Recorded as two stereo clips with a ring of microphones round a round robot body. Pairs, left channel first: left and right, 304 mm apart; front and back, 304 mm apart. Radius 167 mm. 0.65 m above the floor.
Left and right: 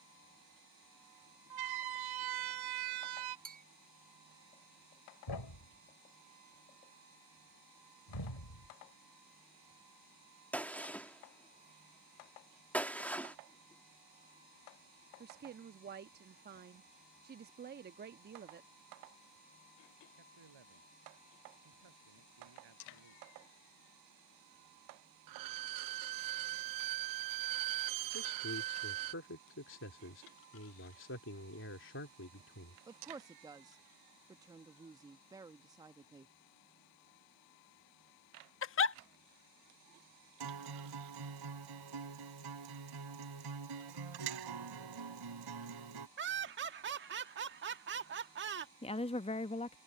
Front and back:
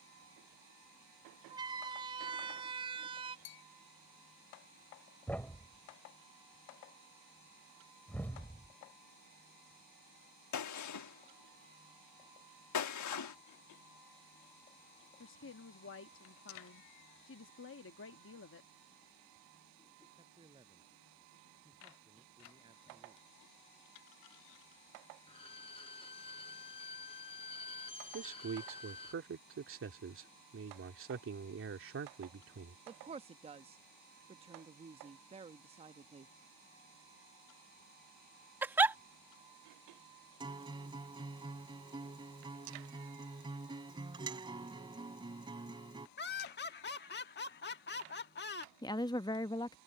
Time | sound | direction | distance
1.5 | a siren | 100° right | ?
3.5 | a bell | 30° right | ?
5.3 | a thud | 85° left | ?
10.5 | a gunshot | 5° left | ?
15.2 | a woman speaking | 40° right | ?
20.1 | a man speaking | 100° right | ?
25.3 | a violin | 75° right | ?
28.1 | a man speaking | 140° left | ?
32.9 | a woman speaking | 145° right | ?
38.6 | a giggle | 100° left | ?
40.4 | a guitar | 100° right | ?
46.2 | laughter | 50° right | ?
48.8 | a woman speaking | 55° left | ?